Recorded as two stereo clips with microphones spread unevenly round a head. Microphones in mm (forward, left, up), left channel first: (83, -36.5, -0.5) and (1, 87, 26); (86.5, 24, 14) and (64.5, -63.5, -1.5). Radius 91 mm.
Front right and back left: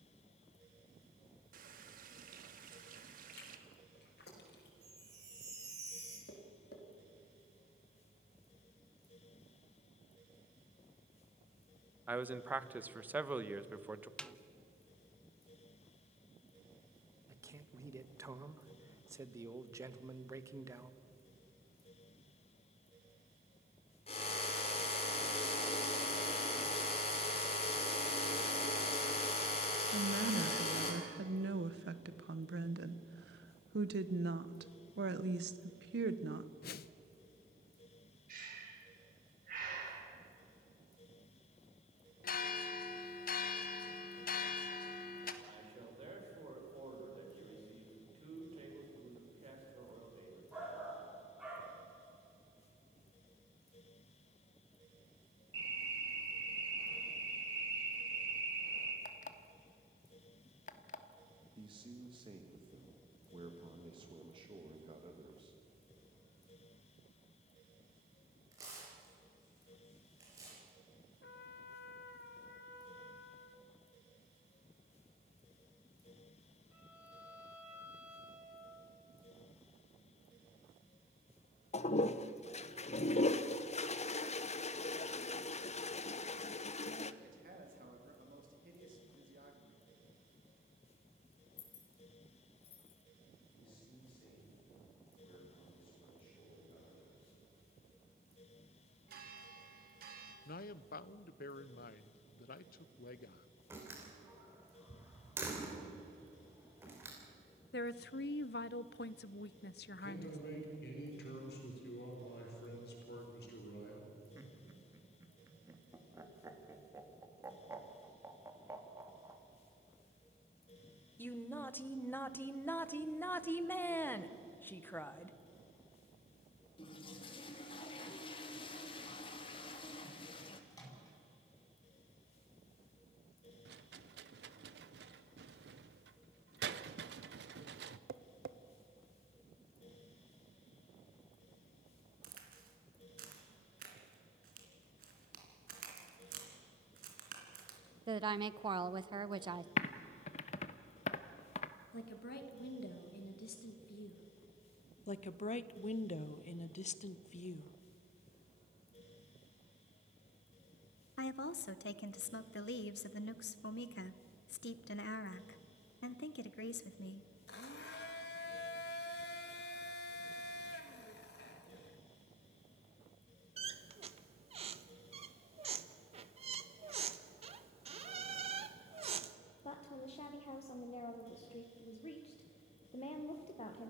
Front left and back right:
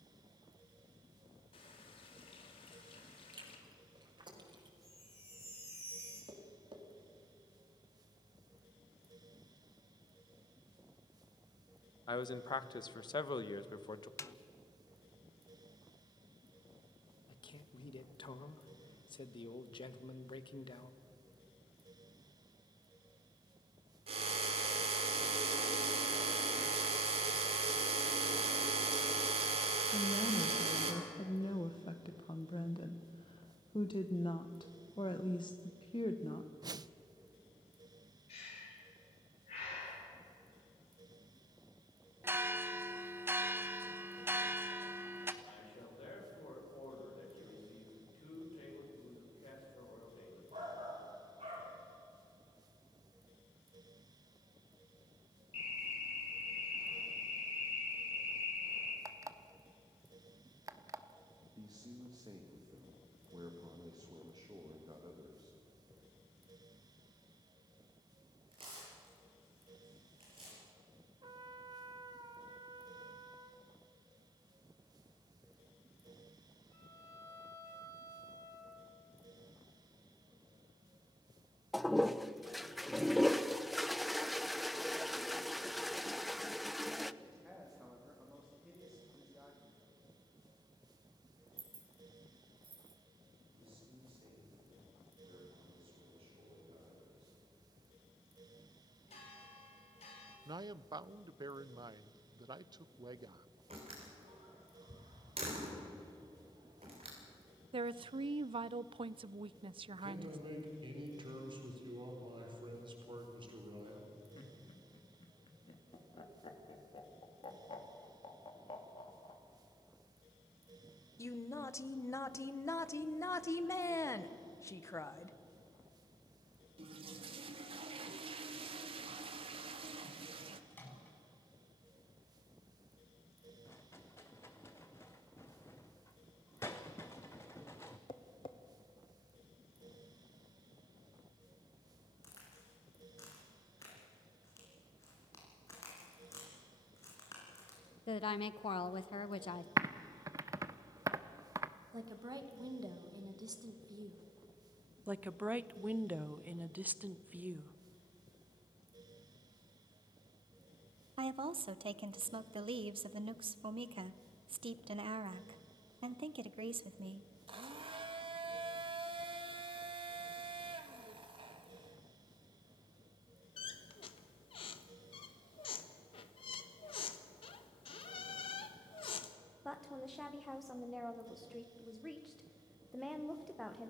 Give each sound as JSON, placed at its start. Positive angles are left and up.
{"t": 1.5, "sound": "a running tap", "azimuth_deg": 115, "distance_m": 1.7}
{"t": 3.3, "sound": "chewing", "azimuth_deg": -75, "distance_m": 4.5}
{"t": 4.8, "sound": "a chime", "azimuth_deg": 150, "distance_m": 9.5}
{"t": 6.3, "sound": "tapping", "azimuth_deg": -85, "distance_m": 3.0}
{"t": 12.1, "sound": "a man speaking", "azimuth_deg": 50, "distance_m": 1.0}
{"t": 14.2, "sound": "a snare drum", "azimuth_deg": 35, "distance_m": 0.7}
{"t": 17.3, "sound": "a man speaking", "azimuth_deg": 55, "distance_m": 1.3}
{"t": 24.1, "sound": "a drill", "azimuth_deg": -120, "distance_m": 2.5}
{"t": 29.9, "sound": "a woman speaking", "azimuth_deg": 140, "distance_m": 1.0}
{"t": 36.6, "sound": "a whoosh", "azimuth_deg": -60, "distance_m": 0.6}
{"t": 38.3, "sound": "breathing", "azimuth_deg": 105, "distance_m": 5.5}
{"t": 42.2, "sound": "a bell", "azimuth_deg": -40, "distance_m": 1.6}
{"t": 45.4, "sound": "a man speaking", "azimuth_deg": 80, "distance_m": 6.5}
{"t": 50.5, "sound": "a shout", "azimuth_deg": -150, "distance_m": 5.0}
{"t": 55.5, "sound": "an alarm", "azimuth_deg": 65, "distance_m": 5.0}
{"t": 59.0, "sound": "an alarm clock", "azimuth_deg": -60, "distance_m": 1.1}
{"t": 61.6, "sound": "a man speaking", "azimuth_deg": -175, "distance_m": 1.5}
{"t": 68.5, "sound": "tearing paper", "azimuth_deg": -165, "distance_m": 5.5}
{"t": 71.2, "sound": "a trumpet", "azimuth_deg": -70, "distance_m": 1.4}
{"t": 76.7, "sound": "a violin", "azimuth_deg": 40, "distance_m": 8.5}
{"t": 81.7, "sound": "a toilet flushing", "azimuth_deg": -15, "distance_m": 0.9}
{"t": 87.2, "sound": "a man speaking", "azimuth_deg": 170, "distance_m": 3.0}
{"t": 91.6, "sound": "keys jangling", "azimuth_deg": -85, "distance_m": 3.0}
{"t": 93.5, "sound": "a man speaking", "azimuth_deg": -120, "distance_m": 9.0}
{"t": 99.1, "sound": "a bell", "azimuth_deg": 110, "distance_m": 3.5}
{"t": 100.5, "sound": "a man speaking", "azimuth_deg": -70, "distance_m": 0.7}
{"t": 103.7, "sound": "a door slam", "azimuth_deg": -160, "distance_m": 3.0}
{"t": 107.7, "sound": "a woman speaking", "azimuth_deg": -85, "distance_m": 0.5}
{"t": 110.0, "sound": "a man speaking", "azimuth_deg": -80, "distance_m": 4.0}
{"t": 114.3, "sound": "laughter", "azimuth_deg": 55, "distance_m": 3.0}
{"t": 121.2, "sound": "a woman speaking", "azimuth_deg": 20, "distance_m": 1.2}
{"t": 126.8, "sound": "a toilet flushing", "azimuth_deg": -115, "distance_m": 1.1}
{"t": 130.7, "sound": "a microwave", "azimuth_deg": 10, "distance_m": 7.5}
{"t": 133.7, "sound": "a rattle", "azimuth_deg": 155, "distance_m": 0.7}
{"t": 138.1, "sound": "tapping", "azimuth_deg": 125, "distance_m": 0.8}
{"t": 142.2, "sound": "a crack", "azimuth_deg": 140, "distance_m": 3.0}
{"t": 148.1, "sound": "a woman speaking", "azimuth_deg": 70, "distance_m": 0.8}
{"t": 149.8, "sound": "typing on a keyboard", "azimuth_deg": -65, "distance_m": 0.7}
{"t": 151.9, "sound": "a woman speaking", "azimuth_deg": -60, "distance_m": 1.9}
{"t": 155.1, "sound": "a woman speaking", "azimuth_deg": -40, "distance_m": 0.6}
{"t": 161.2, "sound": "a woman speaking", "azimuth_deg": -85, "distance_m": 0.7}
{"t": 167.5, "sound": "a blender", "azimuth_deg": -85, "distance_m": 1.6}
{"t": 173.6, "sound": "a squeak", "azimuth_deg": 85, "distance_m": 1.1}
{"t": 179.7, "sound": "a woman speaking", "azimuth_deg": -15, "distance_m": 1.3}